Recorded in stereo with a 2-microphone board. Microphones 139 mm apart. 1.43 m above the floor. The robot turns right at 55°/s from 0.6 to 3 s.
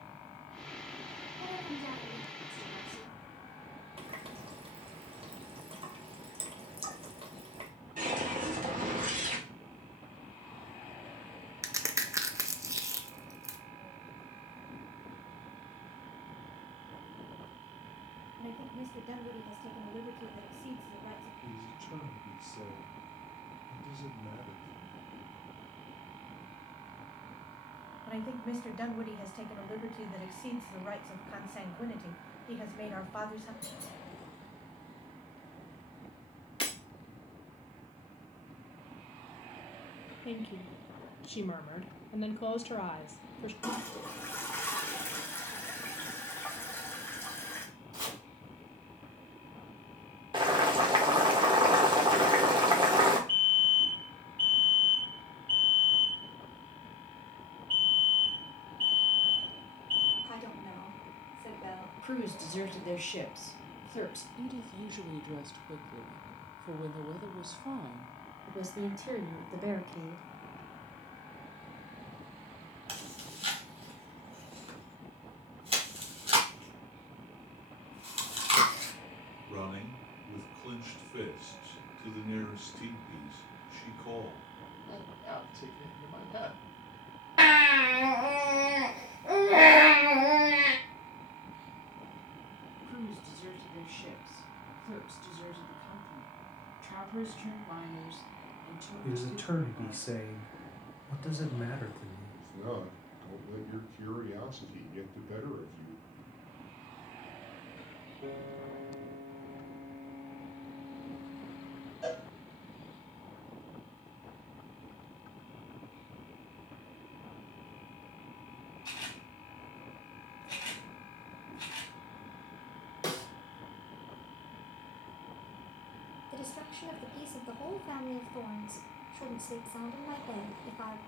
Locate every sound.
1.4 s a woman speaking: 125° right, 3 m; by 3.2 s 35° right, 3 m
4.0 s a running tap: 45° right (ahead or behind), 0.8 m
8.0 s a whoosh: 75° right (ahead or behind), 1.1 m
11.6 s a crack: 20° right (ahead or behind), 0.6 m
18.4 s a woman speaking: 55° right (ahead or behind), 0.8 m
21.4 s a man speaking: 75° right (ahead or behind), 1.6 m
28.1 s a woman speaking: 10° left (ahead or behind), 1.3 m
33.6 s a clunk: 30° right (ahead or behind), 3 m
36.6 s breaking glass: 40° left (ahead or behind), 1.1 m
40.2 s a woman speaking: 45° left (ahead or behind), 0.6 m
43.6 s a toilet flushing: 15° left (ahead or behind), 1.0 m
47.9 s chopping: 30° right (ahead or behind), 3 m
50.3 s boiling: 35° right (ahead or behind), 1.3 m
53.3 s a fire alarm: 40° right (ahead or behind), 3 m
60.2 s a woman speaking: 35° left (ahead or behind), 2 m
62.0 s a woman speaking: 60° left (ahead or behind), 0.9 m
64.4 s a woman speaking: 35° right (ahead or behind), 0.6 m
68.5 s a woman speaking: 25° right (ahead or behind), 1.0 m
72.9 s chewing: 45° right (ahead or behind), 1.9 m
79.5 s a man speaking: 40° right (ahead or behind), 3 m
84.9 s a man speaking: 40° left (ahead or behind), 1.6 m
87.4 s a baby crying: 30° right (ahead or behind), 1.9 m
92.8 s a woman speaking: 55° right (ahead or behind), 3 m
99.0 s a man speaking: 15° left (ahead or behind), 1.1 m
102.3 s a man speaking: 60° right (ahead or behind), 1.8 m
108.2 s a piano: 75° right (ahead or behind), 1.4 m
112.0 s a cowbell: 5° right (ahead or behind), 2.5 m
118.8 s a camera shutter: 30° left (ahead or behind), 2 m
123.0 s a snare drum: 25° left (ahead or behind), 0.9 m
126.3 s a woman speaking: 35° left (ahead or behind), 1.1 m